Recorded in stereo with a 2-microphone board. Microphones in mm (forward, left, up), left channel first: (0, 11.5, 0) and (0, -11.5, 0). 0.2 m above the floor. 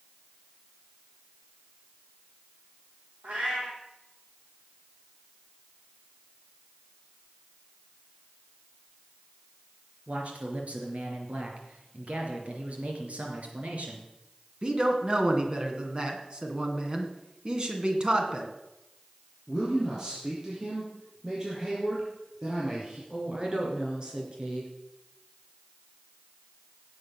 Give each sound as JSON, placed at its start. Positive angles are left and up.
{"t": 3.2, "sound": "a cat meowing", "side_deg": -80, "distance_m": 7.0}
{"t": 10.1, "sound": "a man speaking", "side_deg": -60, "distance_m": 3.5}
{"t": 14.6, "sound": "a man speaking", "side_deg": -40, "distance_m": 2.5}
{"t": 19.5, "sound": "a man speaking", "side_deg": -20, "distance_m": 4.5}
{"t": 23.1, "sound": "a woman speaking", "side_deg": -30, "distance_m": 3.0}